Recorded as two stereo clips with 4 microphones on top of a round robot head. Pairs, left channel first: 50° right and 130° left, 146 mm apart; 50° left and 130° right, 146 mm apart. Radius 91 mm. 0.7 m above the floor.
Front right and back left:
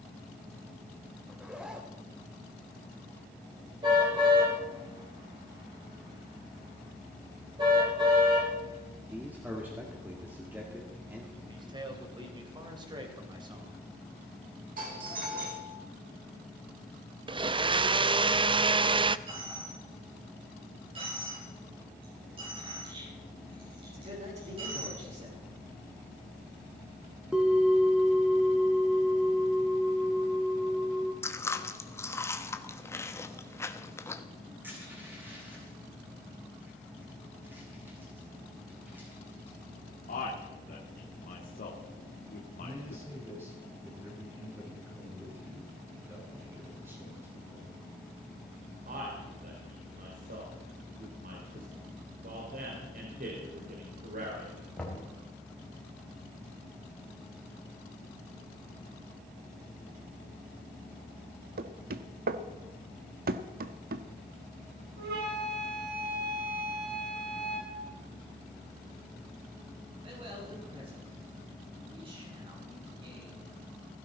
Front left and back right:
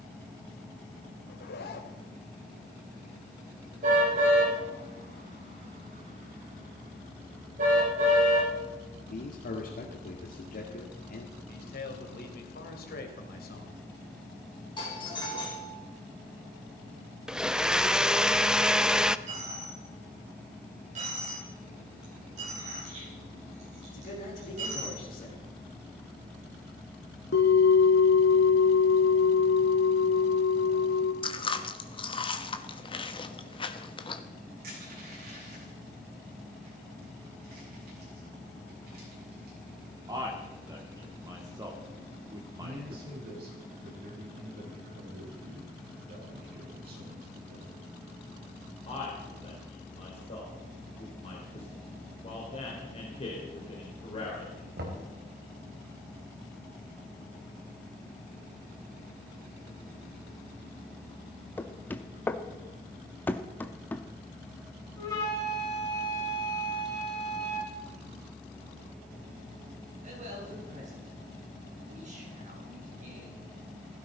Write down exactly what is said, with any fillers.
These are respectively the subjective and these tales would lead me far astray from my song. It's a good night to be indoors, she said. I that means myself with my I say this the very end of the movie that I that means myself with my pistol, while Dan and Kid were getting Ferrari.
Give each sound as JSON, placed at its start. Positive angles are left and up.
{"t": 1.3, "sound": "a zipper", "azimuth_deg": 45, "distance_m": 1.8}
{"t": 3.8, "sound": "a car horn", "azimuth_deg": -170, "distance_m": 9.0}
{"t": 9.1, "sound": "a man speaking", "azimuth_deg": 50, "distance_m": 2.0}
{"t": 11.4, "sound": "a man speaking", "azimuth_deg": 70, "distance_m": 3.0}
{"t": 14.8, "sound": "a doorbell", "azimuth_deg": 105, "distance_m": 5.0}
{"t": 17.3, "sound": "a blender", "azimuth_deg": 150, "distance_m": 0.6}
{"t": 19.3, "sound": "a dropped coin", "azimuth_deg": -175, "distance_m": 10.0}
{"t": 23.9, "sound": "a man speaking", "azimuth_deg": 85, "distance_m": 7.5}
{"t": 27.3, "sound": "a bell", "azimuth_deg": 45, "distance_m": 1.7}
{"t": 31.2, "sound": "chewing", "azimuth_deg": 15, "distance_m": 1.2}
{"t": 34.6, "sound": "crushing", "azimuth_deg": -155, "distance_m": 9.5}
{"t": 40.1, "sound": "a man speaking", "azimuth_deg": -65, "distance_m": 2.0}
{"t": 42.6, "sound": "a man speaking", "azimuth_deg": -155, "distance_m": 8.0}
{"t": 48.9, "sound": "a man speaking", "azimuth_deg": 100, "distance_m": 3.5}
{"t": 54.8, "sound": "knocking", "azimuth_deg": -135, "distance_m": 3.5}
{"t": 61.6, "sound": "knocking", "azimuth_deg": 130, "distance_m": 0.9}
{"t": 65.0, "sound": "a flute", "azimuth_deg": 120, "distance_m": 5.5}
{"t": 70.0, "sound": "a man speaking", "azimuth_deg": -175, "distance_m": 7.0}